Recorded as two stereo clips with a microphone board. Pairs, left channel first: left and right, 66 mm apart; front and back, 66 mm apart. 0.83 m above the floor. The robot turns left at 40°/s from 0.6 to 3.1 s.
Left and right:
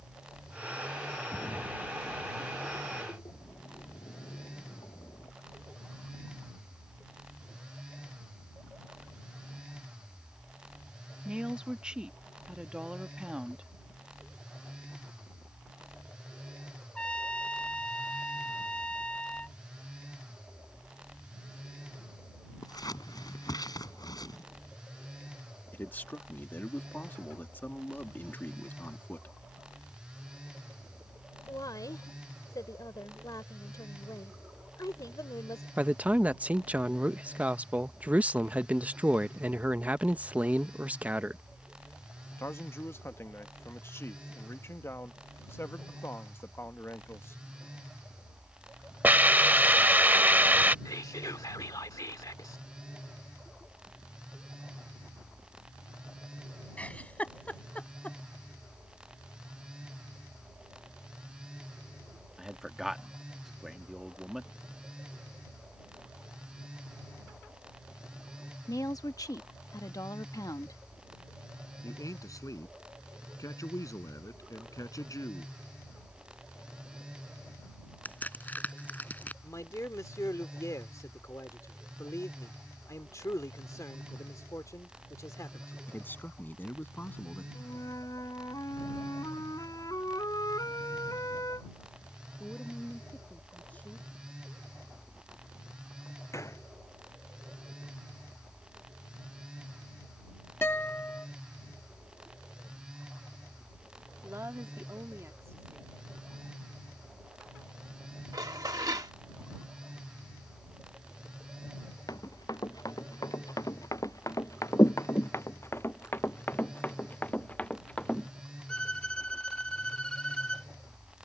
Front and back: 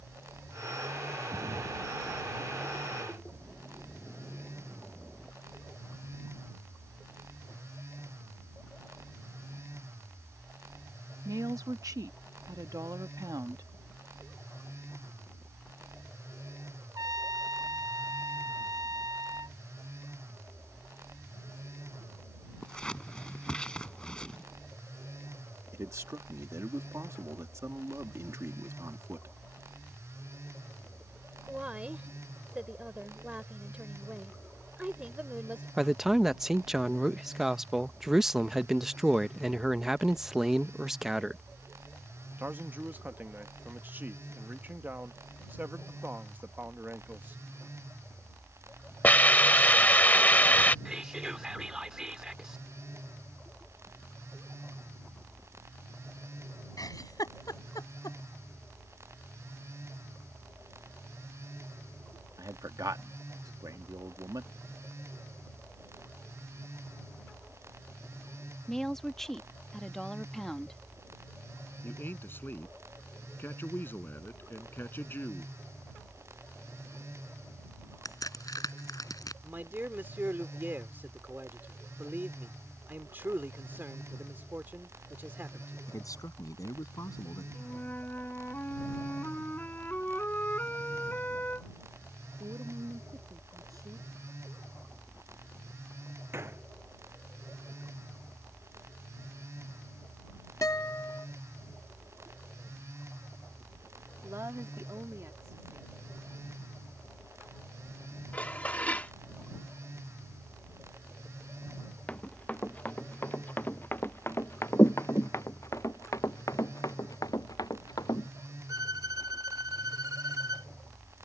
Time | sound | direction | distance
1.3 | a splash | 155° left | ?
11.2 | a woman speaking | 165° right | ?
16.9 | a trumpet | 165° left | ?
22.6 | scissors | 75° left | ?
25.7 | a man speaking | 145° left | ?
31.5 | a woman speaking | 110° left | ?
35.8 | a man speaking | 105° right | ?
42.4 | a man speaking | 130° left | ?
49.0 | a hiss | 45° right | ?
50.9 | whispering | 100° left | ?
56.8 | a giggle | 20° left | ?
62.4 | a man speaking | 175° right | ?
68.7 | a woman speaking | 80° left | ?
71.8 | a man speaking | 55° left | ?
78.0 | a crack | 25° left | ?
79.4 | a man speaking | 125° left | ?
85.9 | a man speaking | 30° left | ?
87.5 | a flute | 65° left | ?
92.4 | a woman speaking | 155° left | ?
96.3 | a gunshot | 130° left | ?
100.6 | a guitar | 35° left | ?
104.2 | a woman speaking | 135° right | ?
108.3 | dishes clattering | 65° right | ?
112.1 | running footsteps | 70° left | ?
118.7 | a violin | 165° left | ?